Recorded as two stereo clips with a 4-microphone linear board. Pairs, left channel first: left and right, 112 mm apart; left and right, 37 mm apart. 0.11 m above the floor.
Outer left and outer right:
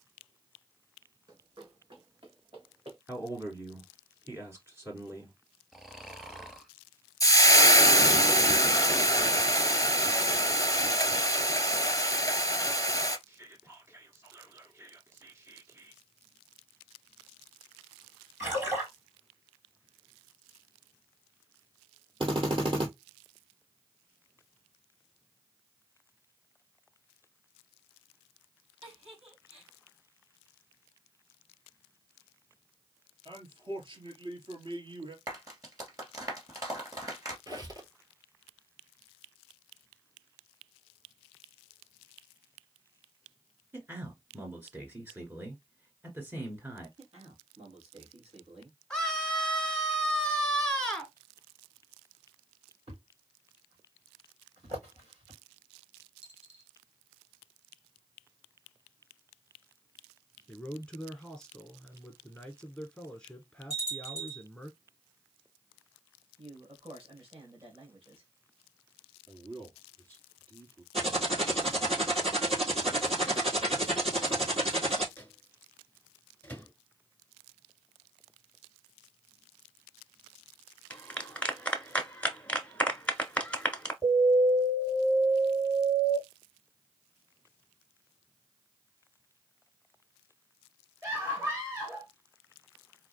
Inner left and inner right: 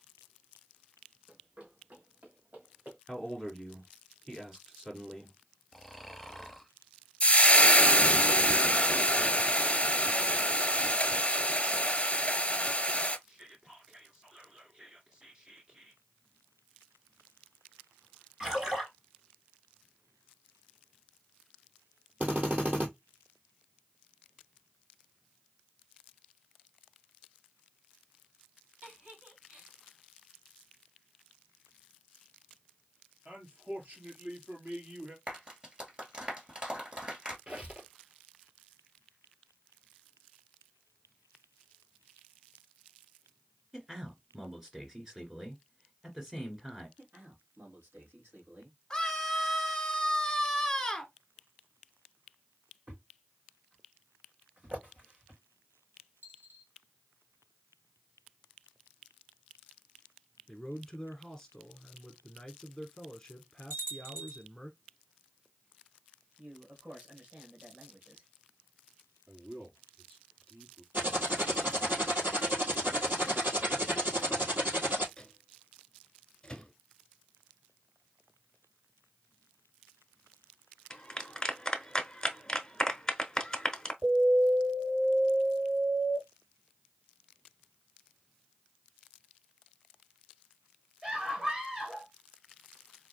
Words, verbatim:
How old are you? He asked suddenly. Unfortunately for me, you have... Get out, mumbled Stacy sleepily. At the same time, get out, mumbled Stacy sleepily. They rode to their hostel, and with the knights of their fellowship, passed the hours in mirth. You, of course, understand the dead languages. I will. It's deep.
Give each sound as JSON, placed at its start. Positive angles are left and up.
{"t": 1.3, "sound": "running footsteps", "side_deg": -45, "distance_m": 2.5}
{"t": 3.1, "sound": "a man speaking", "side_deg": -20, "distance_m": 1.4}
{"t": 5.7, "sound": "snoring", "side_deg": 0, "distance_m": 0.6}
{"t": 7.2, "sound": "frying", "side_deg": 30, "distance_m": 0.6}
{"t": 13.3, "sound": "whispering", "side_deg": -25, "distance_m": 1.1}
{"t": 18.4, "sound": "a splash", "side_deg": -25, "distance_m": 2.5}
{"t": 22.2, "sound": "a drill", "side_deg": -55, "distance_m": 2.0}
{"t": 28.8, "sound": "a giggle", "side_deg": -65, "distance_m": 4.0}
{"t": 33.2, "sound": "a man speaking", "side_deg": -50, "distance_m": 1.7}
{"t": 35.3, "sound": "a clap", "side_deg": -35, "distance_m": 1.9}
{"t": 37.5, "sound": "a squeak", "side_deg": -40, "distance_m": 1.3}
{"t": 43.7, "sound": "a man speaking", "side_deg": -20, "distance_m": 1.6}
{"t": 47.0, "sound": "a man speaking", "side_deg": -70, "distance_m": 3.5}
{"t": 48.9, "sound": "a scream", "side_deg": 10, "distance_m": 1.3}
{"t": 52.9, "sound": "a thud", "side_deg": -75, "distance_m": 3.5}
{"t": 56.2, "sound": "a dropped coin", "side_deg": -70, "distance_m": 2.0}
{"t": 60.5, "sound": "a man speaking", "side_deg": 10, "distance_m": 1.3}
{"t": 63.7, "sound": "a bell", "side_deg": -70, "distance_m": 3.5}
{"t": 66.4, "sound": "a man speaking", "side_deg": -55, "distance_m": 2.5}
{"t": 69.3, "sound": "a man speaking", "side_deg": -55, "distance_m": 2.5}
{"t": 70.9, "sound": "typing on a keyboard", "side_deg": -65, "distance_m": 2.5}
{"t": 75.2, "sound": "a microwave", "side_deg": 15, "distance_m": 0.9}
{"t": 80.9, "sound": "a clap", "side_deg": 10, "distance_m": 0.9}
{"t": 84.0, "sound": "an alarm", "side_deg": -40, "distance_m": 3.0}
{"t": 91.0, "sound": "a scream", "side_deg": -25, "distance_m": 1.6}